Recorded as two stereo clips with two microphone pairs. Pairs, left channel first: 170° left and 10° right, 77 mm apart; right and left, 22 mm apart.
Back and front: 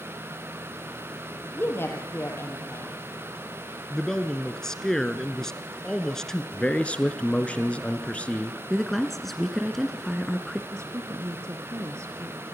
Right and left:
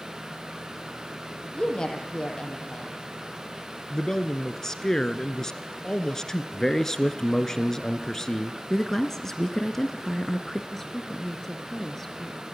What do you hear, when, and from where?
1.6 s a woman speaking: 130° right, 4 m
3.9 s a man speaking: 110° right, 1.2 m
6.5 s a man speaking: 130° right, 1.3 m
8.7 s a woman speaking: 105° right, 1.2 m
10.7 s a woman speaking: 20° right, 2 m